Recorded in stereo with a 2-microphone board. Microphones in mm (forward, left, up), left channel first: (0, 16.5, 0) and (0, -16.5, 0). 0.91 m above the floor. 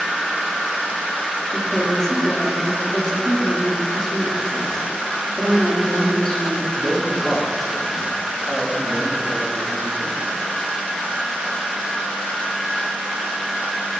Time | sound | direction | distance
1.5 | a woman speaking | 20° left (ahead or behind) | 2.5 m
6.8 | a man speaking | 5° left (ahead or behind) | 1.4 m